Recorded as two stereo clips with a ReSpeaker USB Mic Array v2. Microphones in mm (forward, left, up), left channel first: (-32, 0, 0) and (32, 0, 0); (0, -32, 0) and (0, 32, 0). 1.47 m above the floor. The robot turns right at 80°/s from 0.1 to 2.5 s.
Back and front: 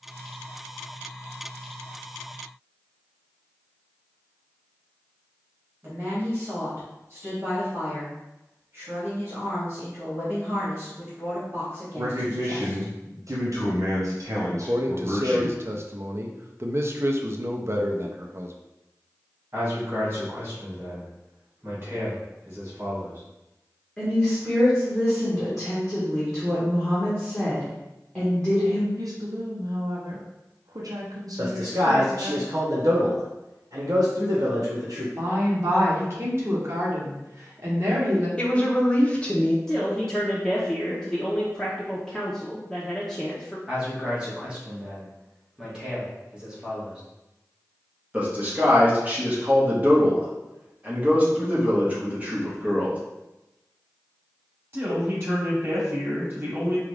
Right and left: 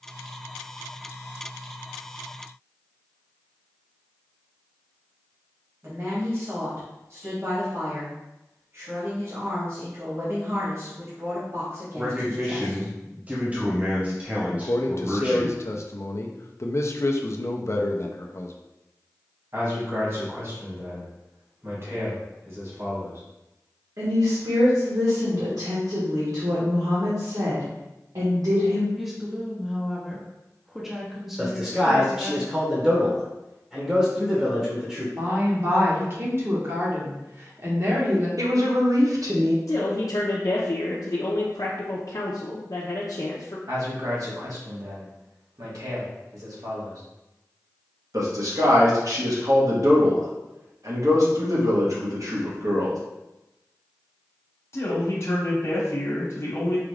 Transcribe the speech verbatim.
The man he sought stood by the fire, shrugging his arms into a webbing harness which brought a box against his chest. Recognition given to a man's talent According or to virtue. Sally's testimony, the mistress was no better than her husband. As regards your question, then, my tale is as follows. The new spirits listened attentively to what Muhammad said, and did him his gloom, however, which I Thus considered disguised, she is grotesque. called the Dogola, and goes through the village with the troop. By and by he came to a garden, and there he lay. It was a relief to me. Still, he turned a deaf ear to the only practical counsel that had a chance for. As regards your question, then, my tale is as follows. Thus disguised, she is called the Dogola, and goes through the village with a troop of girls. Still, he turned a deaf ear to the only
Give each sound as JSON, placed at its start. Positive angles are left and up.
{"t": 5.8, "sound": "a woman speaking", "azimuth_deg": 45, "distance_m": 2.0}
{"t": 12.0, "sound": "a man speaking", "azimuth_deg": 25, "distance_m": 0.8}
{"t": 14.5, "sound": "a man speaking", "azimuth_deg": -45, "distance_m": 0.5}
{"t": 19.5, "sound": "a man speaking", "azimuth_deg": 45, "distance_m": 2.0}
{"t": 24.0, "sound": "a woman speaking", "azimuth_deg": 90, "distance_m": 1.4}
{"t": 29.0, "sound": "a woman speaking", "azimuth_deg": 5, "distance_m": 0.7}
{"t": 31.4, "sound": "a man speaking", "azimuth_deg": 20, "distance_m": 1.1}
{"t": 35.2, "sound": "a woman speaking", "azimuth_deg": 45, "distance_m": 1.3}
{"t": 38.4, "sound": "a woman speaking", "azimuth_deg": 110, "distance_m": 1.0}
{"t": 39.7, "sound": "a man speaking", "azimuth_deg": -100, "distance_m": 0.7}
{"t": 43.7, "sound": "a man speaking", "azimuth_deg": 75, "distance_m": 1.6}
{"t": 48.1, "sound": "a man speaking", "azimuth_deg": 65, "distance_m": 1.4}
{"t": 54.7, "sound": "a man speaking", "azimuth_deg": -45, "distance_m": 1.2}